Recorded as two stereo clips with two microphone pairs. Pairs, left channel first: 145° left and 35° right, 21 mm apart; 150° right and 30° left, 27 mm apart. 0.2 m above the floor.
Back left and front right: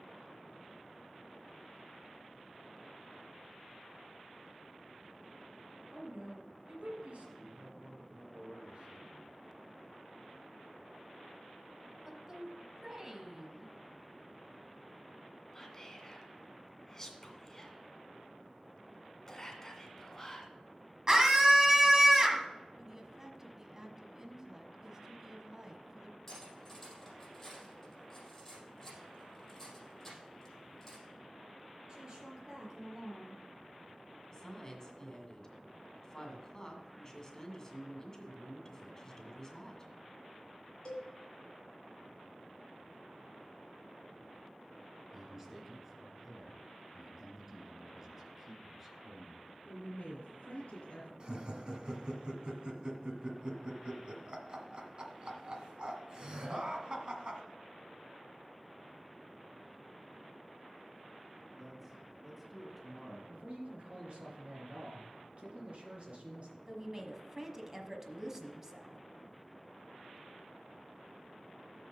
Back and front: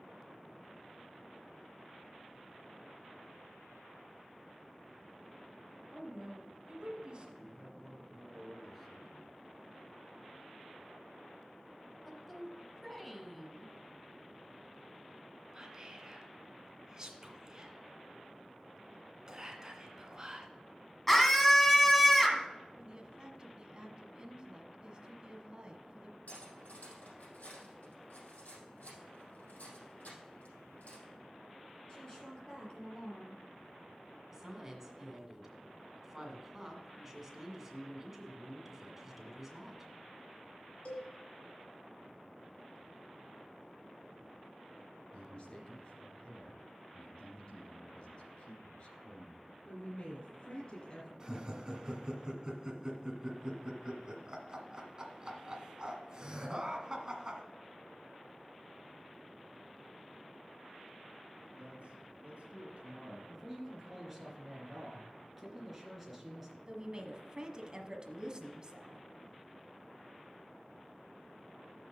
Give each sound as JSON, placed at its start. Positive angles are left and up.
{"t": 5.9, "sound": "a woman speaking", "azimuth_deg": -30, "distance_m": 3.0}
{"t": 7.4, "sound": "a man speaking", "azimuth_deg": -70, "distance_m": 3.5}
{"t": 12.1, "sound": "a woman speaking", "azimuth_deg": -70, "distance_m": 1.1}
{"t": 15.5, "sound": "whispering", "azimuth_deg": 85, "distance_m": 1.9}
{"t": 21.1, "sound": "a scream", "azimuth_deg": -80, "distance_m": 1.5}
{"t": 22.8, "sound": "a woman speaking", "azimuth_deg": 20, "distance_m": 1.3}
{"t": 26.3, "sound": "cutlery clinking", "azimuth_deg": -135, "distance_m": 4.0}
{"t": 31.9, "sound": "a woman speaking", "azimuth_deg": -95, "distance_m": 4.0}
{"t": 34.3, "sound": "a woman speaking", "azimuth_deg": 95, "distance_m": 1.8}
{"t": 40.9, "sound": "a cowbell", "azimuth_deg": -170, "distance_m": 3.0}
{"t": 45.1, "sound": "a man speaking", "azimuth_deg": -110, "distance_m": 2.5}
{"t": 49.7, "sound": "a woman speaking", "azimuth_deg": 160, "distance_m": 3.0}
{"t": 51.2, "sound": "laughter", "azimuth_deg": -20, "distance_m": 1.7}
{"t": 61.6, "sound": "a man speaking", "azimuth_deg": 50, "distance_m": 2.5}
{"t": 63.3, "sound": "a man speaking", "azimuth_deg": -60, "distance_m": 3.5}
{"t": 66.7, "sound": "a woman speaking", "azimuth_deg": 15, "distance_m": 1.2}